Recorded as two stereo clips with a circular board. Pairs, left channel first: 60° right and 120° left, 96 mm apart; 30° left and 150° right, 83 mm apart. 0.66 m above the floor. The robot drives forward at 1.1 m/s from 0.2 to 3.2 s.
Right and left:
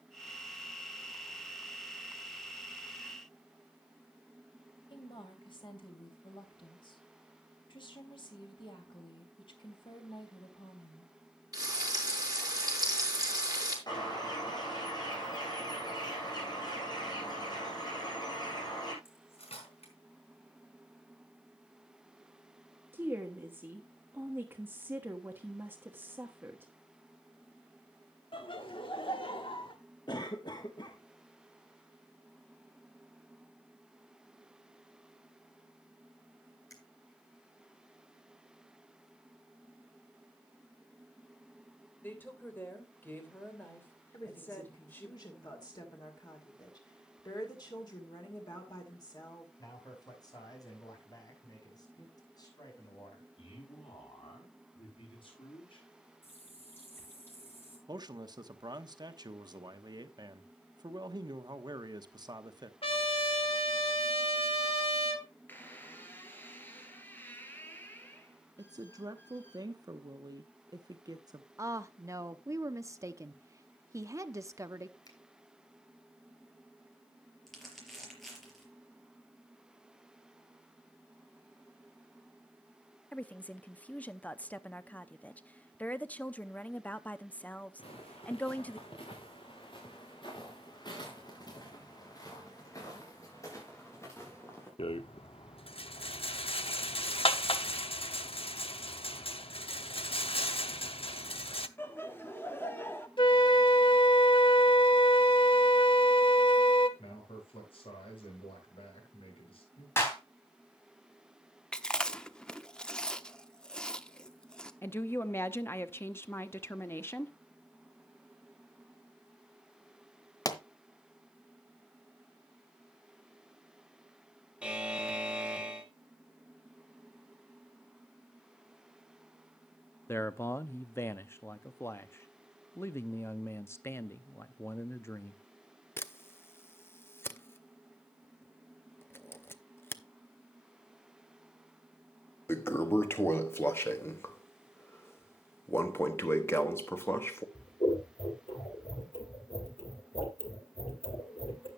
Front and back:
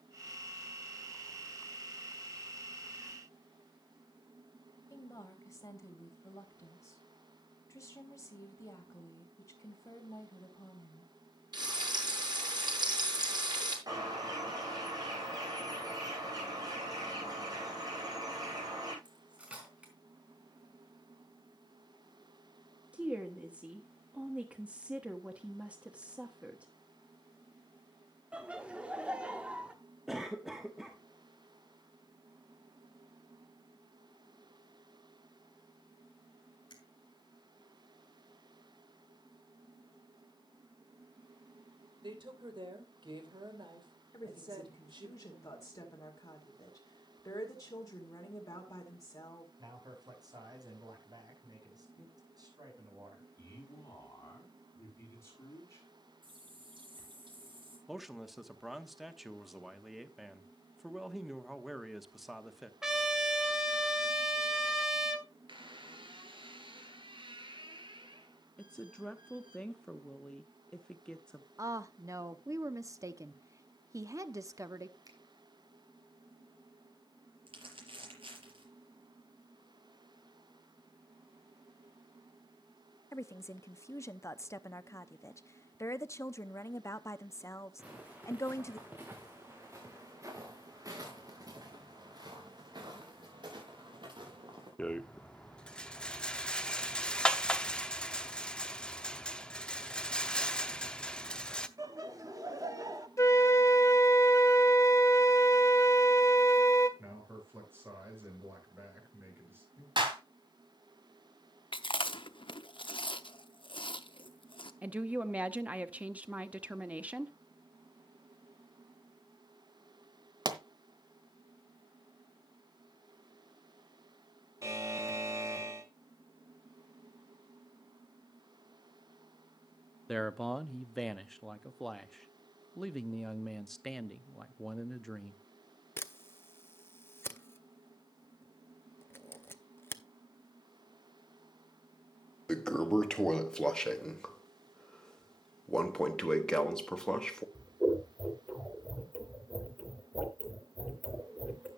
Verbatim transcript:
King Mark assented with reluctance. Tristram received the accolade which conferred knighthood upon him. Dear Lizzie, only consider what he must have suffered. They took her there, gave her a knife, and said confusion, thought Stepan Arkadyevich. There are the children running about by themselves. Now her foot size and black back make a stripe in the water. You are? Repeated Scrooge. Motionless as a bronze statue was the wily ape-man, for well he knew how wary is Passat the Fifth. It's a dreadful thing for Willie, if it gets him. Ah, no, we were mistaken. He had discovered a... Everything's in confusion, thought Stepan Arkadyevich. There are the children running about by themselves, and going to the... Yo. Now her flex size and black back make it... And do you imagine I have changed my determination? Thereupon he vanished like a flash, leaving the young man standing like one in a dream. The Gerber toilet flushing. one point two eight gallons per flush.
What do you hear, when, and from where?
4.9 s a woman speaking: 25° right, 3 m
11.5 s frying: 175° left, 5 m
13.9 s a bird: 105° right, 7.5 m
19.1 s cutlery clinking: 75° right, 4 m
22.9 s a woman speaking: 155° left, 1.1 m
28.3 s laughter: 75° right, 1.3 m
30.1 s a cough: 65° right, 1.2 m
36.7 s a finger snap: straight ahead, 3 m
42.0 s a woman speaking: 130° right, 3 m
44.1 s a woman speaking: 15° right, 2 m
49.6 s a man speaking: 110° right, 6 m
53.4 s a man speaking: 30° right, 6.5 m
56.2 s a running tap: 130° right, 7.5 m
57.9 s a man speaking: 125° left, 1.0 m
62.8 s a trumpet: 65° right, 2 m
65.5 s a squeak: 130° right, 2 m
68.6 s a woman speaking: 105° left, 0.9 m
71.6 s a woman speaking: 170° left, 0.8 m
75.0 s a finger snap: 105° right, 3 m
77.5 s crumpling: 145° right, 5 m
83.1 s a woman speaking: 5° left, 0.6 m
87.8 s footsteps: 75° right, 3.5 m; by 94.7 s 125° right, 5 m
94.8 s a rattle: 50° right, 0.7 m
101.8 s laughter: 120° right, 1.6 m
103.2 s a flute: 25° right, 1.4 m
107.0 s a man speaking: 85° right, 6.5 m
110.0 s a clap: 125° right, 3 m
111.7 s chewing: 25° left, 0.7 m
114.8 s a woman speaking: 95° right, 0.8 m
120.5 s a pop: 110° right, 1.0 m
124.6 s a buzzer: 165° right, 1.3 m
130.1 s a man speaking: 55° right, 0.5 m
136.0 s a camera shutter: 10° right, 0.6 m
142.5 s a toilet flushing: 40° right, 1.1 m
147.6 s scissors: 75° right, 2.5 m